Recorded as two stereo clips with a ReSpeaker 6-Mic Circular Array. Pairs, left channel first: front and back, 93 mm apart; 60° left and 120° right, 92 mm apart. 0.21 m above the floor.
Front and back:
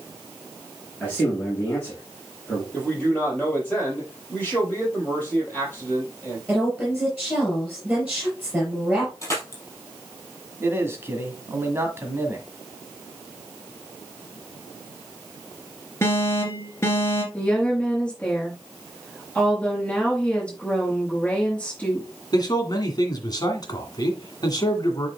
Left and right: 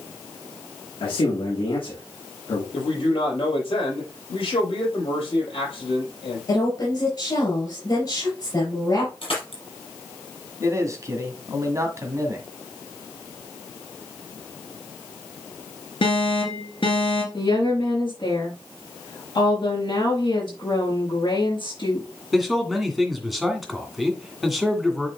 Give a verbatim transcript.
I soon learned the answer. If we do not know its end, we shall be at the mercy of accident and... It opens its shelves, then shuts them rap. It is, Kitty, only not to mimic. The younger man is there, although now he has grown gray and stooped. They sold many things besides coffee, and served a ver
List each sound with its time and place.
1.0 s a man speaking: 70° left, 4.5 m
2.7 s a man speaking: 70° left, 6 m
6.5 s a woman speaking: 95° left, 4 m
9.2 s crushing: 60° left, 4.5 m
10.6 s a man speaking: 140° right, 1.8 m
16.0 s an alarm: 60° left, 2.5 m
17.3 s a woman speaking: 75° left, 4.5 m
22.3 s a man speaking: 30° right, 2.0 m